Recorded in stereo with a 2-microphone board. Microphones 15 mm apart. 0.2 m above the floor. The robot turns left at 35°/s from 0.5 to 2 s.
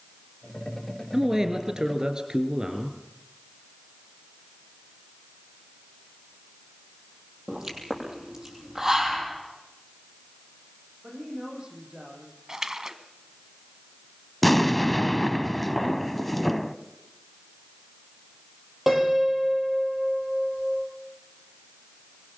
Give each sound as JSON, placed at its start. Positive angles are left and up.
{"t": 1.1, "sound": "a man speaking", "azimuth_deg": -25, "distance_m": 2.5}
{"t": 7.5, "sound": "a pop", "side_deg": -30, "distance_m": 7.0}
{"t": 11.0, "sound": "a woman speaking", "side_deg": -60, "distance_m": 9.0}
{"t": 12.5, "sound": "a splash", "side_deg": -40, "distance_m": 1.4}
{"t": 14.4, "sound": "an explosion", "side_deg": 10, "distance_m": 0.7}
{"t": 18.9, "sound": "a piano", "side_deg": -25, "distance_m": 7.5}